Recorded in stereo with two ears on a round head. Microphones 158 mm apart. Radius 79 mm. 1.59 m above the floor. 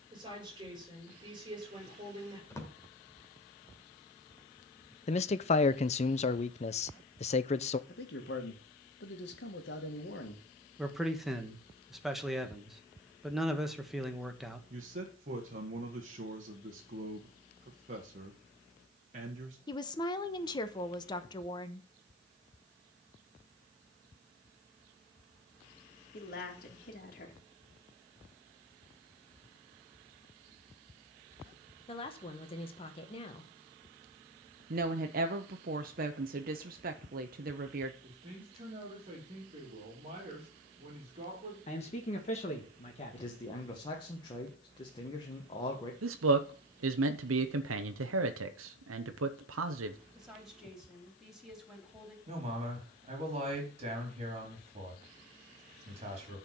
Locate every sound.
0.1 s a woman speaking: 25° right (ahead or behind), 6.5 m
2.5 s a drawer: 15° left (ahead or behind), 1.6 m
5.1 s a man speaking: 40° left (ahead or behind), 0.6 m
7.9 s a man speaking: 65° left (ahead or behind), 1.8 m
10.8 s a man speaking: centre (ahead or behind), 1.4 m
14.7 s a man speaking: 45° right (ahead or behind), 1.4 m
19.7 s a woman speaking: 25° left (ahead or behind), 1.0 m
26.1 s a woman speaking: 55° left (ahead or behind), 3 m
31.9 s a woman speaking: 30° left (ahead or behind), 1.4 m
34.7 s a woman speaking: 50° right (ahead or behind), 0.8 m
38.0 s a man speaking: 35° right (ahead or behind), 3 m
41.7 s a man speaking: 40° left (ahead or behind), 1.4 m
43.1 s a man speaking: 25° left (ahead or behind), 1.6 m
46.0 s a man speaking: 85° right, 0.8 m
50.1 s a woman speaking: 5° right (ahead or behind), 3.5 m
52.3 s a man speaking: 35° right (ahead or behind), 4 m